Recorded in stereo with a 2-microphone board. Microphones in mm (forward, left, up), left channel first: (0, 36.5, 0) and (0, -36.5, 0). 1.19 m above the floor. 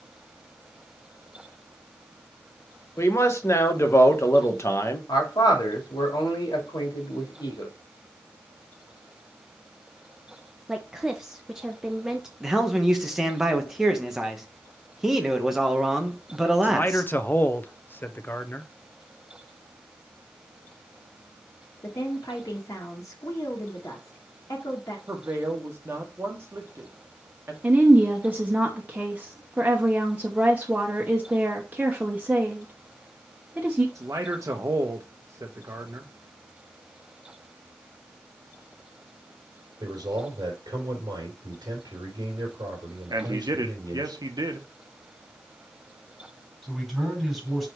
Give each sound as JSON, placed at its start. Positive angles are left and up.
{"t": 3.0, "sound": "a man speaking", "side_deg": 40, "distance_m": 1.1}
{"t": 5.1, "sound": "a man speaking", "side_deg": 80, "distance_m": 2.0}
{"t": 10.7, "sound": "a woman speaking", "side_deg": -10, "distance_m": 0.8}
{"t": 12.4, "sound": "a man speaking", "side_deg": -5, "distance_m": 1.3}
{"t": 16.6, "sound": "a man speaking", "side_deg": 30, "distance_m": 0.6}
{"t": 21.8, "sound": "a woman speaking", "side_deg": 50, "distance_m": 1.2}
{"t": 25.1, "sound": "a woman speaking", "side_deg": -35, "distance_m": 1.8}
{"t": 27.6, "sound": "a woman speaking", "side_deg": -20, "distance_m": 0.9}
{"t": 34.0, "sound": "a man speaking", "side_deg": -45, "distance_m": 0.7}
{"t": 39.8, "sound": "a man speaking", "side_deg": -60, "distance_m": 2.5}
{"t": 43.1, "sound": "a man speaking", "side_deg": -60, "distance_m": 1.1}
{"t": 46.6, "sound": "a man speaking", "side_deg": 0, "distance_m": 4.0}